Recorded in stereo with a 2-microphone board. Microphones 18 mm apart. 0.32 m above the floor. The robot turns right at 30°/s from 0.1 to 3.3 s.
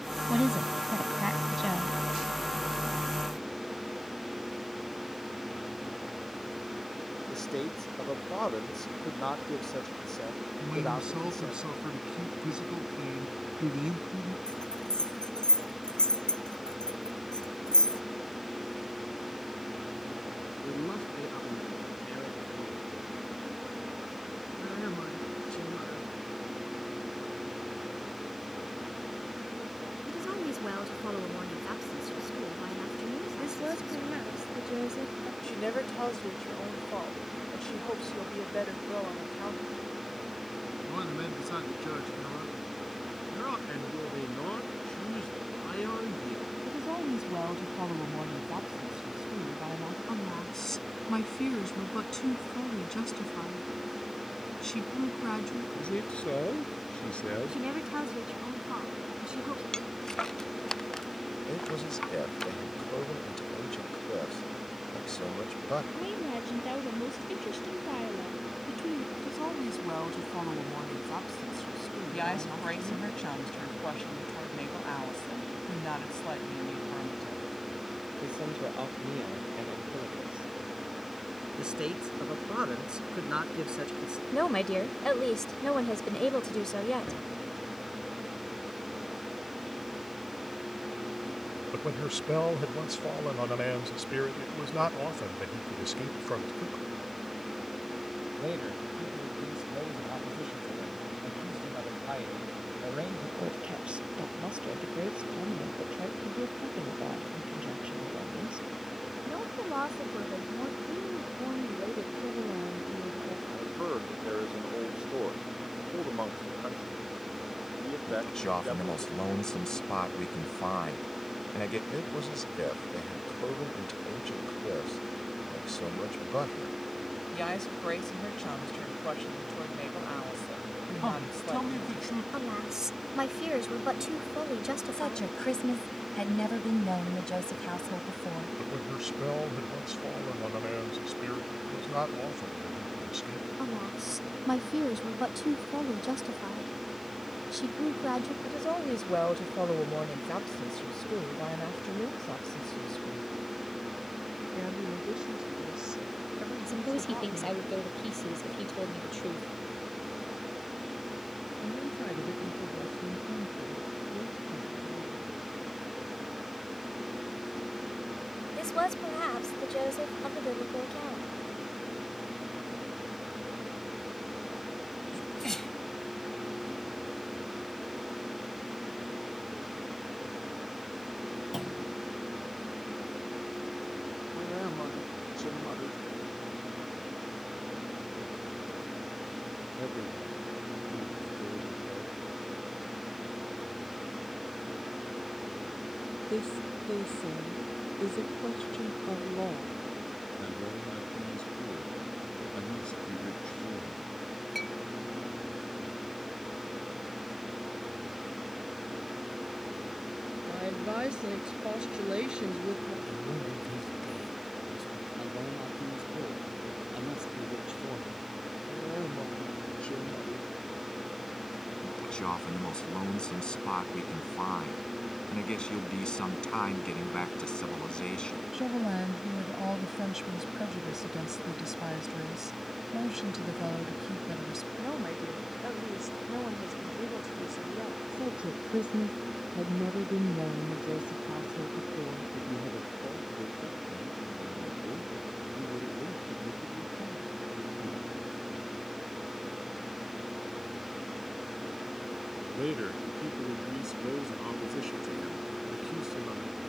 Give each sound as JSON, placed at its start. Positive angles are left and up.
{"t": 0.3, "sound": "a woman speaking", "side_deg": -30}
{"t": 7.3, "sound": "a man speaking", "side_deg": 15}
{"t": 10.6, "sound": "a man speaking", "side_deg": -50}
{"t": 14.5, "sound": "a bell", "side_deg": 45}
{"t": 20.6, "sound": "a man speaking", "side_deg": 70}
{"t": 24.6, "sound": "a woman speaking", "side_deg": 60}
{"t": 30.1, "sound": "a woman speaking", "side_deg": -10}
{"t": 33.4, "sound": "a woman speaking", "side_deg": -35}
{"t": 35.4, "sound": "a woman speaking", "side_deg": 25}
{"t": 40.9, "sound": "a man speaking", "side_deg": -5}
{"t": 43.7, "sound": "a man speaking", "side_deg": 50}
{"t": 46.6, "sound": "a woman speaking", "side_deg": -45}
{"t": 50.1, "sound": "a woman speaking", "side_deg": 15}
{"t": 55.8, "sound": "a man speaking", "side_deg": 80}
{"t": 57.5, "sound": "a woman speaking", "side_deg": -50}
{"t": 59.7, "sound": "footsteps", "side_deg": 30}
{"t": 61.5, "sound": "a man speaking", "side_deg": 25}
{"t": 65.9, "sound": "a woman speaking", "side_deg": 10}
{"t": 69.2, "sound": "a woman speaking", "side_deg": 5}
{"t": 72.1, "sound": "a woman speaking", "side_deg": 35}
{"t": 78.2, "sound": "a man speaking", "side_deg": -65}
{"t": 81.6, "sound": "a man speaking", "side_deg": -50}
{"t": 84.3, "sound": "a woman speaking", "side_deg": 30}
{"t": 87.0, "sound": "knocking", "side_deg": 15}
{"t": 91.7, "sound": "a man speaking", "side_deg": -15}
{"t": 98.4, "sound": "a man speaking", "side_deg": -45}
{"t": 103.4, "sound": "a woman speaking", "side_deg": -65}
{"t": 109.2, "sound": "a woman speaking", "side_deg": -45}
{"t": 112.2, "sound": "a woman speaking", "side_deg": -80}
{"t": 113.5, "sound": "a man speaking", "side_deg": -50}
{"t": 118.1, "sound": "a man speaking", "side_deg": 30}
{"t": 121.9, "sound": "a man speaking", "side_deg": 15}
{"t": 127.3, "sound": "a woman speaking", "side_deg": 20}
{"t": 131.0, "sound": "a man speaking", "side_deg": 10}
{"t": 132.3, "sound": "a woman speaking", "side_deg": -30}
{"t": 134.9, "sound": "a woman speaking", "side_deg": 35}
{"t": 138.6, "sound": "a man speaking", "side_deg": -20}
{"t": 143.6, "sound": "a woman speaking", "side_deg": -15}
{"t": 148.4, "sound": "a woman speaking", "side_deg": 30}
{"t": 154.5, "sound": "a woman speaking", "side_deg": -40}
{"t": 156.6, "sound": "a woman speaking", "side_deg": 10}
{"t": 161.6, "sound": "a woman speaking", "side_deg": 70}
{"t": 168.6, "sound": "a woman speaking", "side_deg": 25}
{"t": 175.1, "sound": "a sneeze", "side_deg": 25}
{"t": 181.5, "sound": "a clunk", "side_deg": -15}
{"t": 184.3, "sound": "a woman speaking", "side_deg": 10}
{"t": 189.8, "sound": "a man speaking", "side_deg": -10}
{"t": 196.3, "sound": "a woman speaking", "side_deg": 35}
{"t": 200.4, "sound": "a man speaking", "side_deg": 60}
{"t": 204.6, "sound": "a clink", "side_deg": 0}
{"t": 210.5, "sound": "a woman speaking", "side_deg": -50}
{"t": 213.1, "sound": "a man speaking", "side_deg": 0}
{"t": 215.2, "sound": "a man speaking", "side_deg": -45}
{"t": 218.7, "sound": "a woman speaking", "side_deg": 75}
{"t": 221.8, "sound": "a man speaking", "side_deg": 50}
{"t": 228.5, "sound": "a woman speaking", "side_deg": -20}
{"t": 234.8, "sound": "a woman speaking", "side_deg": -15}
{"t": 238.1, "sound": "a woman speaking", "side_deg": -70}
{"t": 242.3, "sound": "a man speaking", "side_deg": 15}
{"t": 252.5, "sound": "a man speaking", "side_deg": -25}